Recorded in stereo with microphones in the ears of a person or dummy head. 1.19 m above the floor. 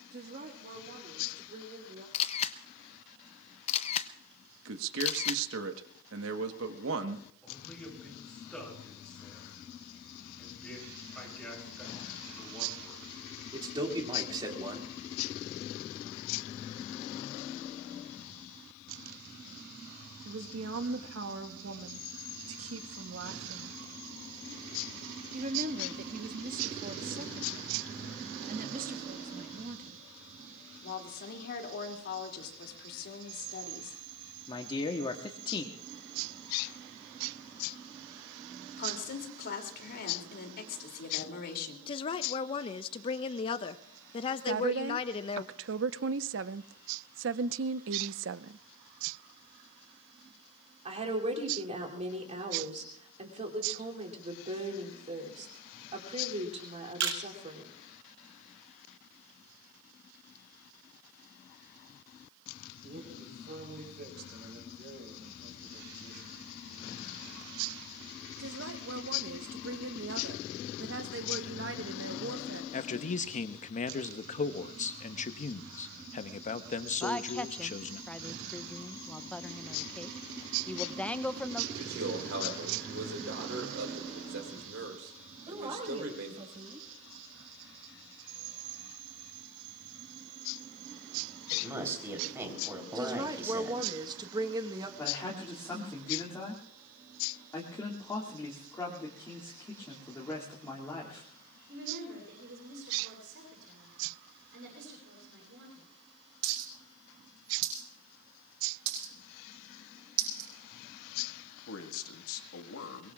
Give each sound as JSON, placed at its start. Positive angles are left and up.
{"t": 0.1, "sound": "a woman speaking", "side_deg": -55, "distance_m": 1.2}
{"t": 2.1, "sound": "a camera shutter", "side_deg": 40, "distance_m": 0.6}
{"t": 4.7, "sound": "a man speaking", "side_deg": -80, "distance_m": 1.3}
{"t": 7.4, "sound": "a man speaking", "side_deg": 5, "distance_m": 8.0}
{"t": 13.5, "sound": "a man speaking", "side_deg": -25, "distance_m": 2.5}
{"t": 20.2, "sound": "a woman speaking", "side_deg": -80, "distance_m": 1.4}
{"t": 25.3, "sound": "a woman speaking", "side_deg": -45, "distance_m": 1.1}
{"t": 30.8, "sound": "a woman speaking", "side_deg": 60, "distance_m": 2.5}
{"t": 34.5, "sound": "a man speaking", "side_deg": 20, "distance_m": 1.0}
{"t": 38.8, "sound": "a woman speaking", "side_deg": 60, "distance_m": 3.0}
{"t": 41.9, "sound": "a woman speaking", "side_deg": 30, "distance_m": 0.5}
{"t": 44.5, "sound": "a woman speaking", "side_deg": -70, "distance_m": 0.5}
{"t": 50.9, "sound": "a woman speaking", "side_deg": -40, "distance_m": 3.0}
{"t": 57.0, "sound": "a camera shutter", "side_deg": -65, "distance_m": 1.1}
{"t": 62.8, "sound": "a man speaking", "side_deg": -55, "distance_m": 5.0}
{"t": 68.4, "sound": "a woman speaking", "side_deg": -65, "distance_m": 0.9}
{"t": 72.7, "sound": "a man speaking", "side_deg": 35, "distance_m": 0.9}
{"t": 77.0, "sound": "a woman speaking", "side_deg": 5, "distance_m": 0.7}
{"t": 81.8, "sound": "a man speaking", "side_deg": -80, "distance_m": 4.0}
{"t": 85.5, "sound": "a woman speaking", "side_deg": -35, "distance_m": 5.5}
{"t": 91.5, "sound": "a man speaking", "side_deg": -15, "distance_m": 3.5}
{"t": 93.0, "sound": "a woman speaking", "side_deg": -25, "distance_m": 1.3}
{"t": 95.0, "sound": "a man speaking", "side_deg": 15, "distance_m": 2.5}
{"t": 101.7, "sound": "a woman speaking", "side_deg": -65, "distance_m": 10.0}
{"t": 106.4, "sound": "a dropped coin", "side_deg": -80, "distance_m": 6.0}
{"t": 111.7, "sound": "a man speaking", "side_deg": 90, "distance_m": 1.8}